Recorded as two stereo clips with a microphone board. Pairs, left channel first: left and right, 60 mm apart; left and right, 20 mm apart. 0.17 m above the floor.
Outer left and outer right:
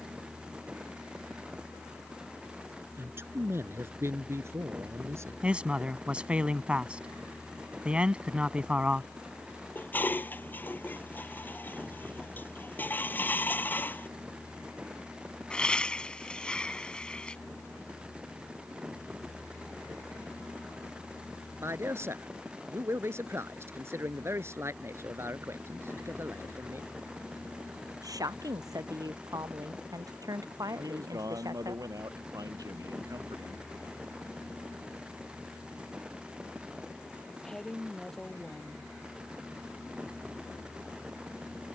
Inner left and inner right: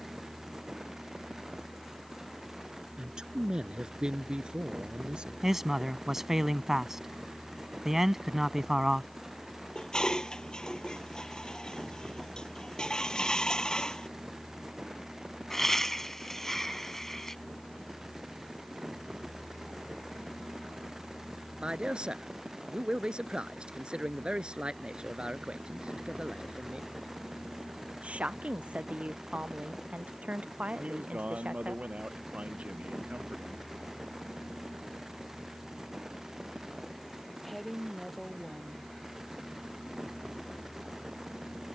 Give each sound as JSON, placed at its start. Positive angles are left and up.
{"t": 3.0, "sound": "a man speaking", "side_deg": -40}
{"t": 5.4, "sound": "a man speaking", "side_deg": -20}
{"t": 9.8, "sound": "dishes clattering", "side_deg": 35}
{"t": 15.5, "sound": "laughter", "side_deg": 15}
{"t": 21.6, "sound": "a man speaking", "side_deg": -50}
{"t": 28.0, "sound": "a woman speaking", "side_deg": -85}
{"t": 30.8, "sound": "a man speaking", "side_deg": -80}
{"t": 37.4, "sound": "a woman speaking", "side_deg": 10}